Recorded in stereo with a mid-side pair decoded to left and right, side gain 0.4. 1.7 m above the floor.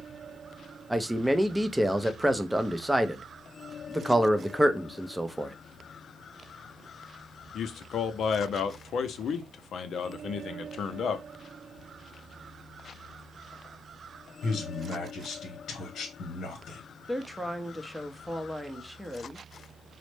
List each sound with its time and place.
0.9 s a man speaking: 10° right, 0.5 m
7.5 s a man speaking: 60° left, 0.6 m
14.4 s a man speaking: 65° left, 1.0 m
17.1 s a woman speaking: 5° right, 0.7 m